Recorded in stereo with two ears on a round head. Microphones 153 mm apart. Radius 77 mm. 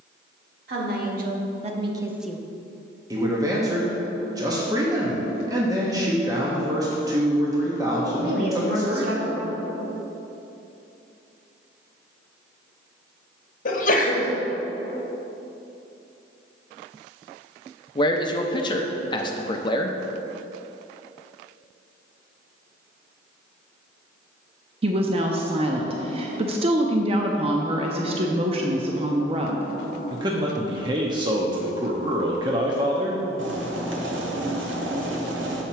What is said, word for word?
How my angel, let me kiss you. He would have answered, "Just Freeman," and then shoot down the first two or three thousand who Really, it's took it worth the seriously. struggle. "Where is your pitcher?" asked the bricklayer. He was now silent, but still looking down upon her as he stood motionless upon the rug. "You couldn't let them behave so to a poor girl, could I, father?"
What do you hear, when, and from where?
0.7 s a woman speaking: 60° right (ahead or behind), 1.6 m; by 2.5 s 15° left (ahead or behind), 0.7 m
3.1 s a man speaking: 20° right (ahead or behind), 1.2 m
8.1 s a woman speaking: 60° right (ahead or behind), 2 m
13.7 s a sneeze: 50° left (ahead or behind), 1.2 m
17.9 s a man speaking: 25° left (ahead or behind), 0.6 m
24.8 s a woman speaking: 35° right (ahead or behind), 0.6 m
30.1 s a man speaking: 25° right (ahead or behind), 0.7 m
33.4 s boiling: 85° right, 1.3 m